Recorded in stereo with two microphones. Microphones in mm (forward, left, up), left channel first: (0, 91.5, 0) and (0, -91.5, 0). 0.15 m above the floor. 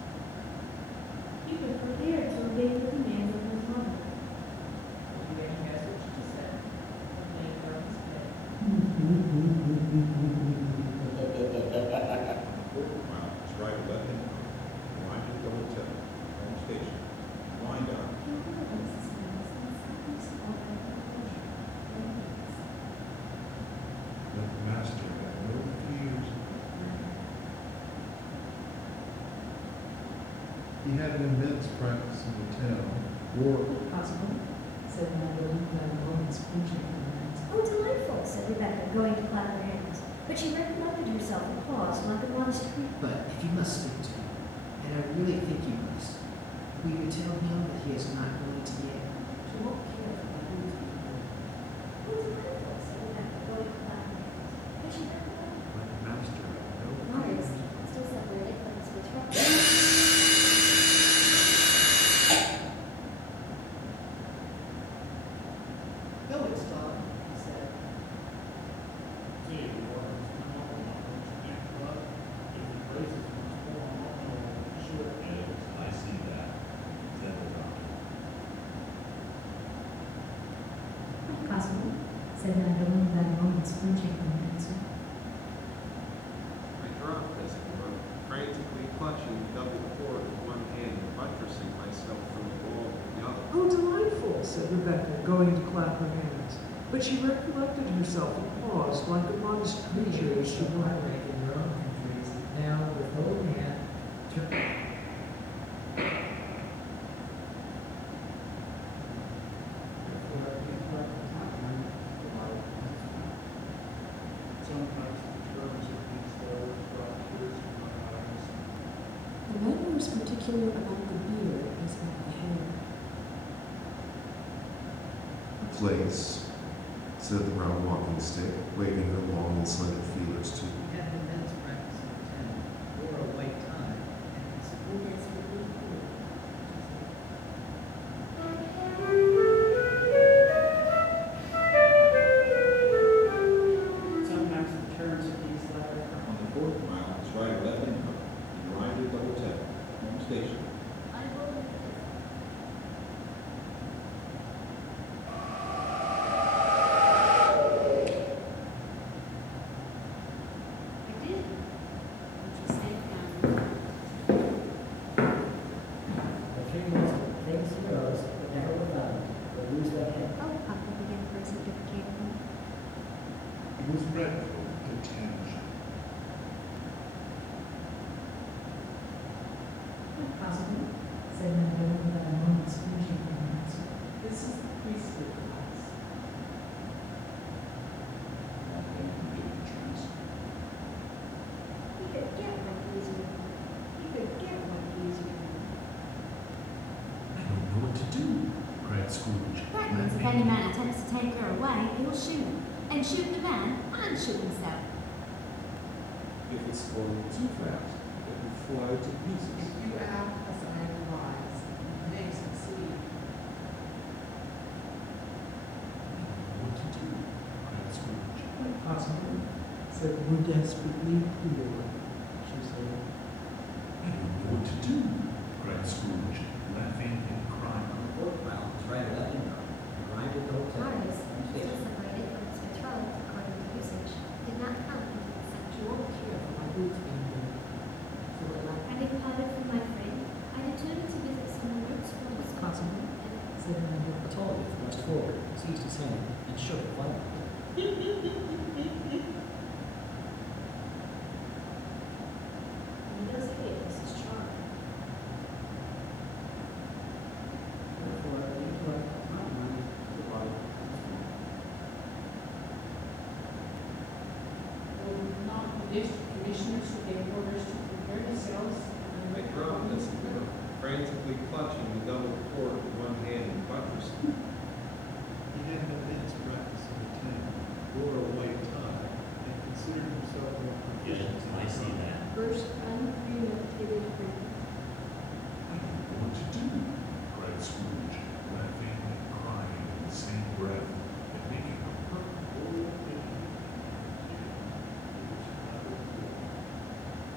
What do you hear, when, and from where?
1.5 s a woman speaking: 35° left (ahead or behind), 1.5 m; by 4.1 s 20° left (ahead or behind), 2 m
5.1 s a woman speaking: 65° left (ahead or behind), 3.5 m
8.6 s laughter: centre (ahead or behind), 3 m
12.4 s a man speaking: 20° left (ahead or behind), 2.5 m
18.2 s a woman speaking: centre (ahead or behind), 1.8 m
24.3 s a man speaking: 40° right (ahead or behind), 2.5 m
30.8 s a man speaking: 15° left (ahead or behind), 3 m
33.7 s a woman speaking: 55° left (ahead or behind), 4 m
37.5 s a woman speaking: 40° left (ahead or behind), 2 m
43.0 s a man speaking: 25° right (ahead or behind), 1.2 m
49.5 s a woman speaking: 40° left (ahead or behind), 2.5 m
52.0 s a woman speaking: 45° left (ahead or behind), 1.9 m
55.7 s a man speaking: 10° right (ahead or behind), 1.4 m
57.0 s a woman speaking: 30° left (ahead or behind), 4 m
59.3 s a drill: 40° left (ahead or behind), 3 m
66.3 s a man speaking: 40° left (ahead or behind), 3 m
69.4 s a man speaking: 40° left (ahead or behind), 1.8 m
75.2 s a man speaking: 40° right (ahead or behind), 2.5 m
81.3 s a woman speaking: 15° left (ahead or behind), 2.5 m
86.8 s a man speaking: 5° right (ahead or behind), 1.3 m
93.5 s a woman speaking: 25° right (ahead or behind), 1.3 m
99.9 s a man speaking: 25° left (ahead or behind), 2.5 m
104.5 s a gunshot: 60° right (ahead or behind), 0.9 m
110.0 s a man speaking: 20° left (ahead or behind), 3 m
114.6 s a man speaking: 45° right (ahead or behind), 2.5 m
119.5 s a woman speaking: 25° right (ahead or behind), 1.1 m
125.6 s a man speaking: 15° left (ahead or behind), 1.5 m
130.8 s a man speaking: 5° right (ahead or behind), 2.5 m
134.8 s a woman speaking: 15° right (ahead or behind), 2.5 m
138.4 s a flute: 45° left (ahead or behind), 4 m
144.2 s a man speaking: centre (ahead or behind), 2.5 m
146.3 s a man speaking: 25° right (ahead or behind), 2 m
151.1 s a woman speaking: 10° right (ahead or behind), 1.4 m
155.3 s a whoosh: 45° right (ahead or behind), 1.0 m
161.0 s a woman speaking: 15° left (ahead or behind), 1.3 m
162.7 s footsteps: 50° left (ahead or behind), 1.0 m; by 167.2 s 55° left (ahead or behind), 4.5 m
166.5 s a man speaking: 40° left (ahead or behind), 2.5 m
170.4 s a woman speaking: 5° right (ahead or behind), 1.1 m
173.8 s a man speaking: 50° left (ahead or behind), 3 m
180.2 s a woman speaking: 45° left (ahead or behind), 3.5 m
184.2 s a woman speaking: 60° left (ahead or behind), 4 m
188.6 s a man speaking: 55° left (ahead or behind), 3 m
192.0 s a woman speaking: 60° left (ahead or behind), 3 m
194.0 s a woman speaking: 40° left (ahead or behind), 1.6 m
197.3 s a man speaking: 15° right (ahead or behind), 1.8 m
199.7 s a woman speaking: 20° right (ahead or behind), 1.1 m
206.5 s a man speaking: 35° left (ahead or behind), 3 m
209.6 s a woman speaking: 15° left (ahead or behind), 3 m
216.2 s a man speaking: 25° left (ahead or behind), 1.5 m
218.6 s a woman speaking: 70° left (ahead or behind), 3.5 m
220.2 s a woman speaking: 30° left (ahead or behind), 1.2 m
224.0 s a man speaking: 50° left (ahead or behind), 3 m
227.9 s a man speaking: 10° right (ahead or behind), 1.8 m
230.8 s a woman speaking: 10° left (ahead or behind), 1.6 m
235.7 s a woman speaking: 5° right (ahead or behind), 1.6 m
238.9 s a woman speaking: 30° right (ahead or behind), 1.7 m
242.4 s a woman speaking: 25° left (ahead or behind), 1.2 m
244.2 s a man speaking: 30° left (ahead or behind), 1.5 m
247.8 s laughter: 40° right (ahead or behind), 1.6 m
253.1 s a woman speaking: 35° left (ahead or behind), 3 m
258.0 s a man speaking: 35° left (ahead or behind), 1.5 m
265.0 s a woman speaking: 10° left (ahead or behind), 3 m
269.3 s a man speaking: 5° right (ahead or behind), 2.5 m
274.2 s a whoosh: 80° left, 1.9 m
275.5 s a man speaking: 40° right (ahead or behind), 1.4 m
281.0 s a man speaking: 50° right (ahead or behind), 2 m
282.4 s a woman speaking: 15° right (ahead or behind), 1.7 m
285.7 s a man speaking: 20° left (ahead or behind), 3 m
292.4 s a man speaking: 65° left (ahead or behind), 2.5 m